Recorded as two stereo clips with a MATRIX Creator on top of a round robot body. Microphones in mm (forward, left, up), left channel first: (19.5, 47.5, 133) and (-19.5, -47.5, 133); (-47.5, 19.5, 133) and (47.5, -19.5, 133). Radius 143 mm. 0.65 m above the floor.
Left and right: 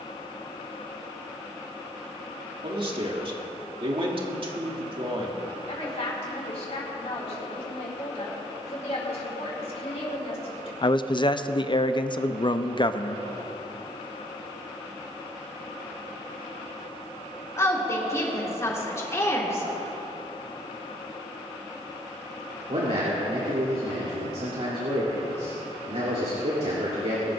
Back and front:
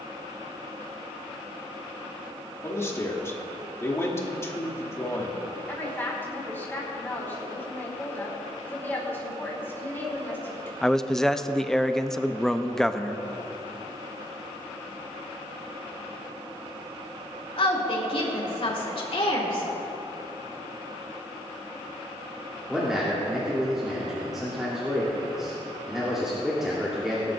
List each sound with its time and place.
2.6 s a man speaking: 140° right, 2.5 m
5.7 s a woman speaking: 90° left, 5 m
10.8 s a man speaking: 75° left, 0.8 m
17.6 s a woman speaking: 130° left, 3.5 m
22.7 s a man speaking: 105° right, 3 m